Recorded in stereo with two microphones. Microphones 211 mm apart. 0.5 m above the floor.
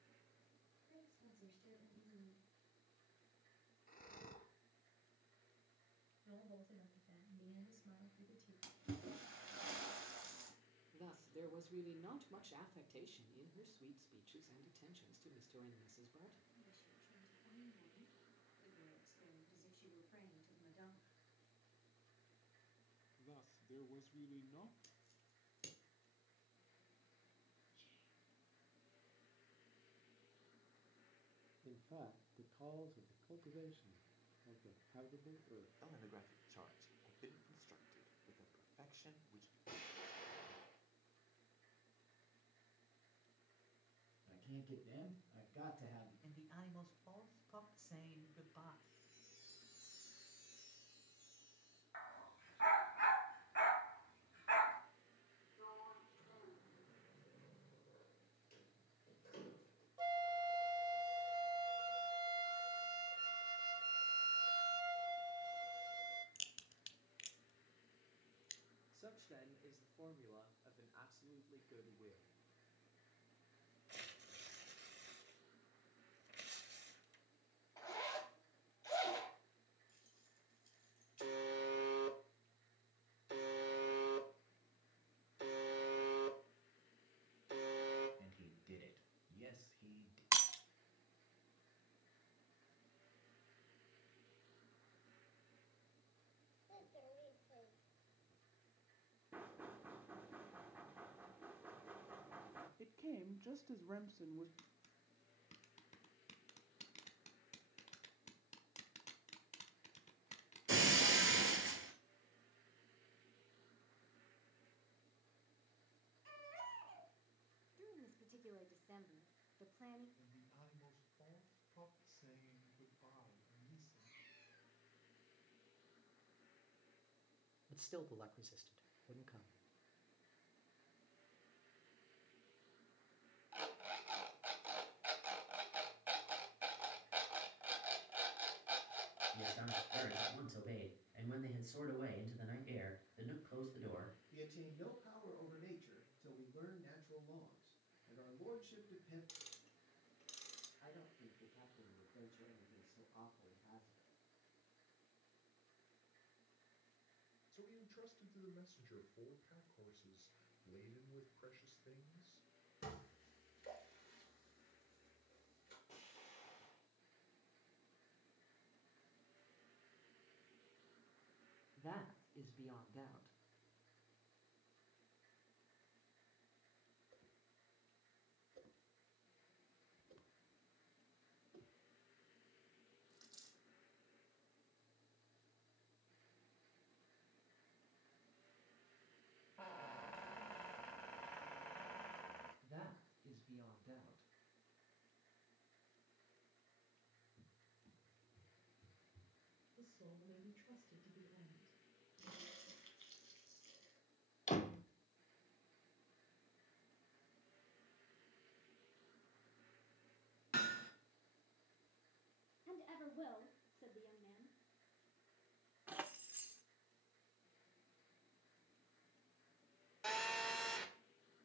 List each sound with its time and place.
0.9 s a woman speaking: 60° right (ahead or behind), 4.5 m
3.9 s breathing: 40° left (ahead or behind), 0.8 m
6.2 s a woman speaking: 70° right (ahead or behind), 2 m
8.6 s a splash: 70° right (ahead or behind), 1.4 m
10.9 s a man speaking: 30° right (ahead or behind), 1.5 m
16.5 s a woman speaking: 50° left (ahead or behind), 2.5 m
23.2 s a man speaking: 35° left (ahead or behind), 0.8 m
24.8 s scissors: 45° left (ahead or behind), 1.7 m
27.7 s whispering: 35° left (ahead or behind), 2 m
31.6 s a man speaking: 25° right (ahead or behind), 0.7 m
35.8 s a man speaking: 15° right (ahead or behind), 1.0 m
39.7 s an explosion: 40° left (ahead or behind), 1.6 m
44.3 s a man speaking: 70° right (ahead or behind), 2.5 m
46.2 s a man speaking: 5° left (ahead or behind), 1.7 m
48.8 s a chime: 60° right (ahead or behind), 4.5 m
51.9 s a dog barking: 60° left (ahead or behind), 1.4 m
55.6 s a sliding door: 45° left (ahead or behind), 1.7 m
60.0 s a flute: 20° right (ahead or behind), 0.8 m
66.3 s a crack: 70° left (ahead or behind), 0.7 m
68.9 s a man speaking: 15° right (ahead or behind), 1.1 m
73.9 s tearing paper: 55° right (ahead or behind), 0.9 m
77.8 s a zipper: 15° left (ahead or behind), 1.4 m
79.9 s keys jangling: 40° left (ahead or behind), 2 m
81.2 s a buzzer: 55° right (ahead or behind), 1.0 m
88.2 s a man speaking: 55° right (ahead or behind), 2.5 m
90.3 s breaking glass: 15° right (ahead or behind), 0.9 m
96.7 s a child speaking: 35° left (ahead or behind), 1.5 m
99.3 s knocking: 10° right (ahead or behind), 1.0 m
102.8 s a woman speaking: 15° right (ahead or behind), 0.7 m
104.6 s tapping: 35° left (ahead or behind), 0.9 m
110.7 s breaking glass: 75° right (ahead or behind), 1.3 m
116.2 s a baby crying: 80° right, 2 m
117.8 s a woman speaking: 10° right (ahead or behind), 0.9 m
120.2 s a man speaking: 40° left (ahead or behind), 2.5 m
123.9 s a cat meowing: 50° left (ahead or behind), 4 m
127.7 s a man speaking: 5° right (ahead or behind), 1.0 m
133.5 s an alarm clock: 10° right (ahead or behind), 1.3 m
139.3 s a man speaking: 55° right (ahead or behind), 4 m
144.3 s a man speaking: 60° left (ahead or behind), 2.5 m
149.3 s ticking: 30° left (ahead or behind), 1.1 m
150.8 s a woman speaking: 60° left (ahead or behind), 2.5 m
157.5 s a man speaking: 55° left (ahead or behind), 1.9 m
162.8 s dishes clattering: 50° left (ahead or behind), 3.5 m
165.9 s an explosion: 30° left (ahead or behind), 1.6 m
171.8 s a woman speaking: 10° left (ahead or behind), 1.6 m
177.1 s a whoosh: 85° right, 0.9 m
183.1 s a dropped coin: 20° right (ahead or behind), 2 m
189.6 s a squeak: 10° left (ahead or behind), 2 m
192.6 s a woman speaking: 50° right (ahead or behind), 1.9 m
197.4 s a cupboard door: 50° right (ahead or behind), 1.7 m
199.8 s a woman speaking: 65° right (ahead or behind), 1.6 m
202.2 s a crack: 80° right, 2 m
204.5 s a door slam: 35° left (ahead or behind), 0.6 m
210.5 s hammering: 50° left (ahead or behind), 1.6 m
212.7 s a woman speaking: 30° left (ahead or behind), 1.4 m
215.9 s keys jangling: 10° right (ahead or behind), 0.6 m
220.0 s a phone buzzing: 5° left (ahead or behind), 1.8 m